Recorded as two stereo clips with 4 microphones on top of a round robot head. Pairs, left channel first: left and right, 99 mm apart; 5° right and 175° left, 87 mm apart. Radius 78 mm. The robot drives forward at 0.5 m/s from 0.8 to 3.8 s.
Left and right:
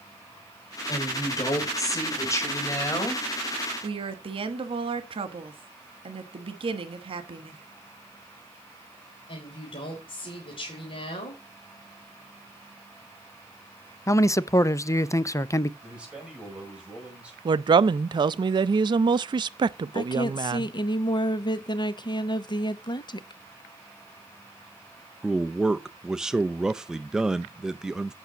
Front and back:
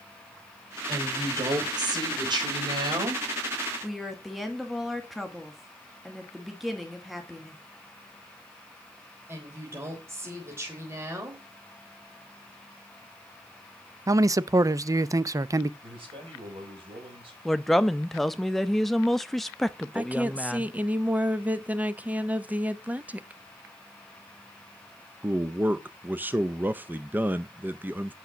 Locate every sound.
0.9 s a woman speaking: 140° left, 3.5 m; by 3.2 s 150° left, 4.5 m
3.8 s a woman speaking: 95° right, 1.5 m
9.3 s a woman speaking: 115° left, 3.5 m
14.1 s a man speaking: 140° left, 0.5 m
15.8 s a man speaking: 170° right, 5 m
17.4 s a woman speaking: 95° right, 0.5 m
19.9 s a woman speaking: 105° left, 0.9 m
25.2 s a man speaking: 165° right, 0.6 m